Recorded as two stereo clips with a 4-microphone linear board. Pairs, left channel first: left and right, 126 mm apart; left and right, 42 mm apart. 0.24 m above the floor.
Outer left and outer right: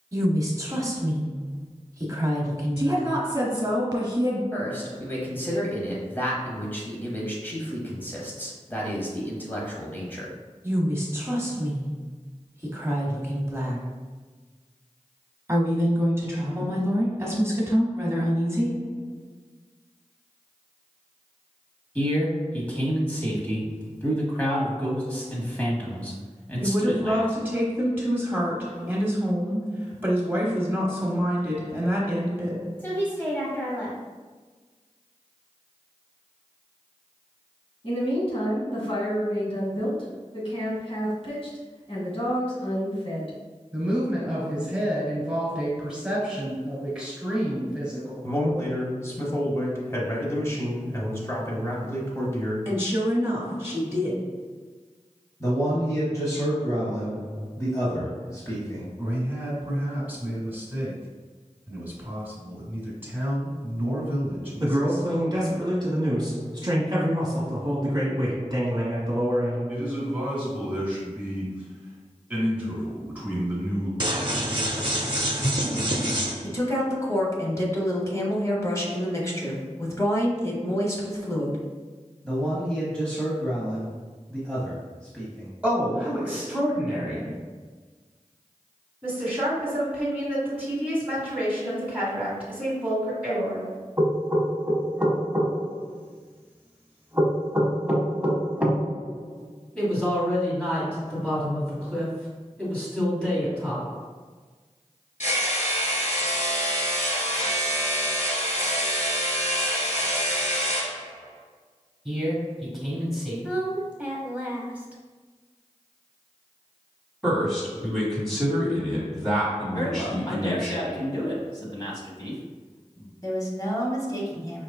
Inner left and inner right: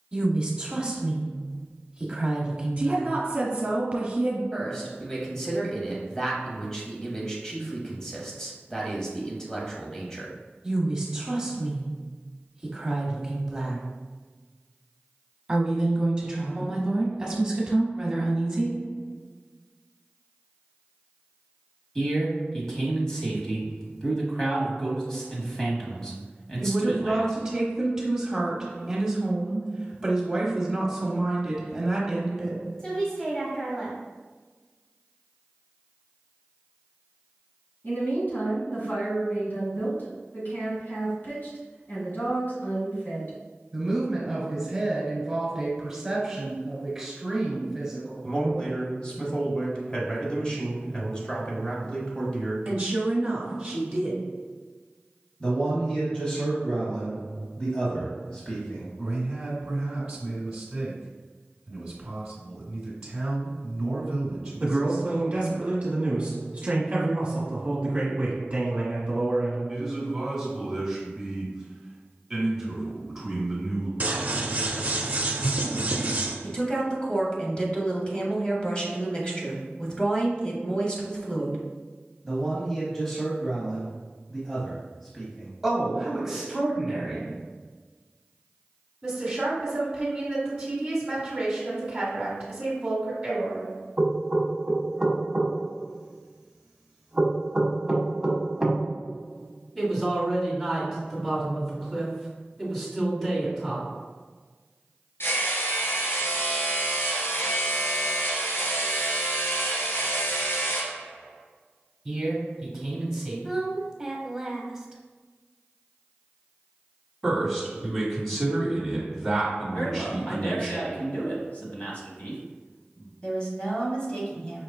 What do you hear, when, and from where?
0.1 s a woman speaking: 25° right (ahead or behind), 1.0 m
2.8 s a woman speaking: 25° right (ahead or behind), 1.3 m
4.5 s a man speaking: 15° left (ahead or behind), 1.0 m
10.6 s a woman speaking: 20° right (ahead or behind), 1.0 m
15.5 s a woman speaking: 20° right (ahead or behind), 1.3 m
21.9 s a man speaking: 10° left (ahead or behind), 1.3 m
26.6 s a woman speaking: 15° right (ahead or behind), 1.1 m
32.8 s a woman speaking: 15° left (ahead or behind), 1.3 m
37.8 s a woman speaking: 50° left (ahead or behind), 1.9 m
43.7 s a woman speaking: 10° right (ahead or behind), 1.6 m
48.2 s a man speaking: 20° left (ahead or behind), 1.1 m
52.6 s a woman speaking: 20° right (ahead or behind), 1.5 m
55.4 s a man speaking: 25° left (ahead or behind), 1.2 m
59.0 s a man speaking: 15° right (ahead or behind), 1.8 m
64.6 s a man speaking: 35° right (ahead or behind), 1.4 m
69.7 s a man speaking: 10° right (ahead or behind), 1.7 m
74.0 s scissors: 40° right (ahead or behind), 0.6 m
76.4 s a woman speaking: 25° left (ahead or behind), 1.0 m
82.2 s a man speaking: 5° left (ahead or behind), 1.1 m
85.6 s a man speaking: 10° right (ahead or behind), 1.6 m
89.0 s a woman speaking: 10° right (ahead or behind), 1.7 m
94.0 s knocking: 15° right (ahead or behind), 1.2 m
99.8 s a man speaking: 10° left (ahead or behind), 2.0 m
105.2 s hammering: 75° left (ahead or behind), 1.2 m
112.0 s a man speaking: 5° right (ahead or behind), 1.4 m
113.4 s a woman speaking: 10° right (ahead or behind), 1.0 m
117.2 s a man speaking: centre (ahead or behind), 1.9 m
119.7 s a man speaking: 35° left (ahead or behind), 1.2 m
123.2 s a woman speaking: 30° left (ahead or behind), 1.2 m